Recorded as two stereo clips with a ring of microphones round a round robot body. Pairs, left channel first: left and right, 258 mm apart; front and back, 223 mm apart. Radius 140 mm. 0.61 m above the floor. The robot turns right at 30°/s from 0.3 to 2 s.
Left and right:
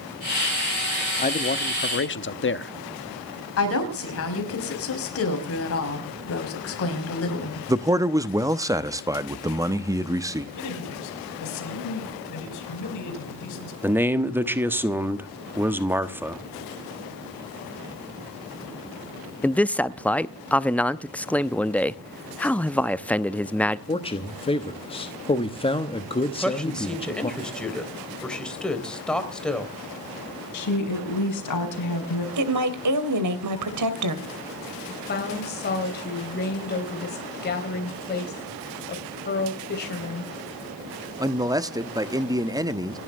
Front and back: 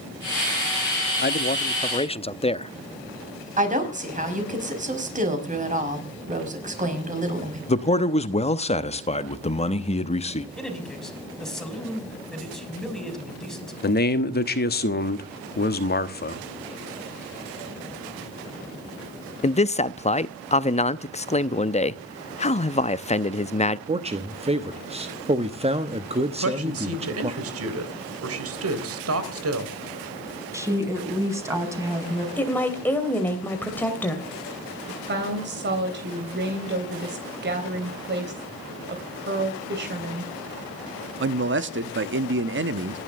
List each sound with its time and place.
1.2 s a man speaking: 35° left, 0.8 m; by 2.7 s 60° left, 0.8 m
3.6 s a woman speaking: 125° left, 5.5 m
7.7 s a man speaking: 25° right, 1.0 m
10.6 s a man speaking: 90° left, 5.5 m
13.8 s a man speaking: 10° right, 1.3 m
19.4 s a man speaking: 10° left, 0.6 m
23.9 s a man speaking: 140° left, 1.1 m
26.3 s a woman speaking: 175° left, 3 m
30.5 s a woman speaking: 105° left, 5.5 m
32.4 s a woman speaking: 85° right, 2.5 m
34.9 s a woman speaking: 140° left, 3 m
41.2 s a man speaking: 165° right, 0.9 m